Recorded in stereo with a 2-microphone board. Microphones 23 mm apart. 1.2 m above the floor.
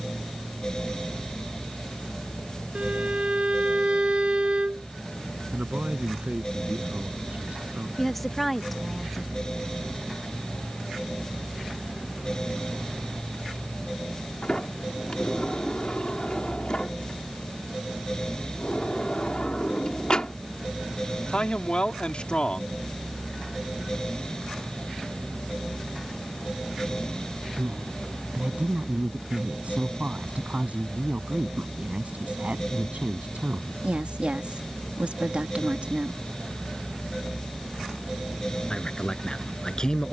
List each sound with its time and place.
2.8 s a violin: 55° right (ahead or behind)
5.5 s a man speaking: 75° right (ahead or behind)
8.0 s a woman speaking: 10° left (ahead or behind)
14.4 s a sliding door: 45° left (ahead or behind)
21.3 s a man speaking: 45° left (ahead or behind)
27.6 s a woman speaking: 85° right
33.8 s a woman speaking: 60° right (ahead or behind)
38.7 s a man speaking: 40° left (ahead or behind)